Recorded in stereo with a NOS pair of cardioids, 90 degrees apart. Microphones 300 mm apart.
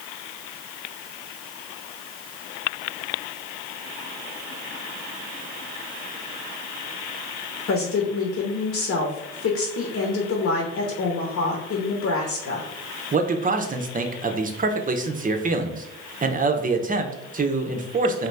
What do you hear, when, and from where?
7.7 s a woman speaking: 55° left, 1.2 m
13.1 s a man speaking: 30° right, 0.8 m